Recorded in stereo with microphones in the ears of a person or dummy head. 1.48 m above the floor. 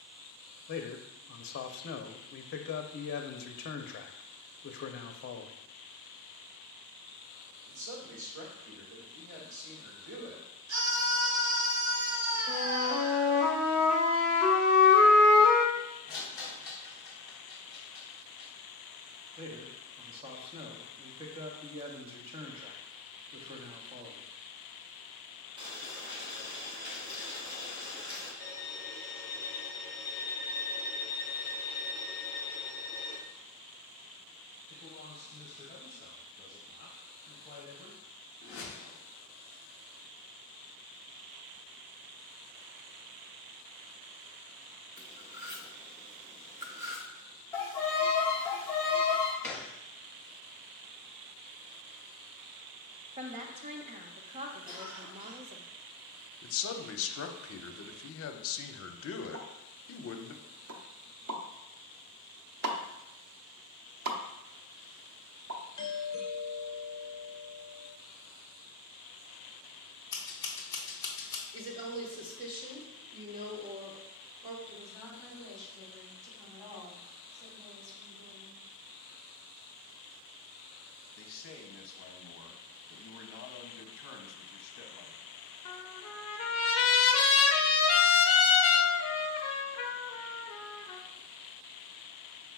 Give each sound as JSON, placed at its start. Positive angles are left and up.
{"t": 0.7, "sound": "a man speaking", "side_deg": 55, "distance_m": 0.7}
{"t": 7.7, "sound": "a man speaking", "side_deg": -65, "distance_m": 1.8}
{"t": 10.7, "sound": "a scream", "side_deg": -80, "distance_m": 1.8}
{"t": 12.5, "sound": "a flute", "side_deg": -10, "distance_m": 0.8}
{"t": 16.1, "sound": "a rattle", "side_deg": 20, "distance_m": 1.7}
{"t": 19.4, "sound": "a man speaking", "side_deg": -25, "distance_m": 0.8}
{"t": 25.6, "sound": "boiling", "side_deg": -40, "distance_m": 1.9}
{"t": 28.4, "sound": "a violin", "side_deg": 15, "distance_m": 1.3}
{"t": 34.7, "sound": "a man speaking", "side_deg": 35, "distance_m": 1.5}
{"t": 38.4, "sound": "a whoosh", "side_deg": 50, "distance_m": 1.4}
{"t": 45.0, "sound": "cutlery clinking", "side_deg": -15, "distance_m": 0.7}
{"t": 47.5, "sound": "a violin", "side_deg": 10, "distance_m": 1.0}
{"t": 49.4, "sound": "a gunshot", "side_deg": 10, "distance_m": 0.6}
{"t": 53.2, "sound": "a woman speaking", "side_deg": -35, "distance_m": 0.6}
{"t": 54.6, "sound": "a cough", "side_deg": -5, "distance_m": 2.5}
{"t": 56.4, "sound": "a man speaking", "side_deg": 65, "distance_m": 0.6}
{"t": 59.3, "sound": "a pop", "side_deg": -80, "distance_m": 0.7}
{"t": 65.8, "sound": "a doorbell", "side_deg": 20, "distance_m": 1.4}
{"t": 70.1, "sound": "scissors", "side_deg": 15, "distance_m": 0.7}
{"t": 71.5, "sound": "a woman speaking", "side_deg": -25, "distance_m": 1.2}
{"t": 74.7, "sound": "a woman speaking", "side_deg": 0, "distance_m": 2.0}
{"t": 81.2, "sound": "a man speaking", "side_deg": 65, "distance_m": 0.7}
{"t": 85.7, "sound": "a trumpet", "side_deg": 30, "distance_m": 0.5}